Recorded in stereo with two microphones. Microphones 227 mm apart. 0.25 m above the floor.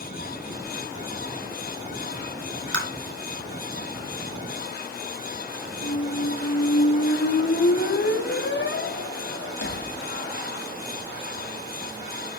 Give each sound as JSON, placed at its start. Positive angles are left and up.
{"t": 2.7, "sound": "tapping", "side_deg": -60, "distance_m": 4.0}
{"t": 5.8, "sound": "a squeak", "side_deg": 55, "distance_m": 0.7}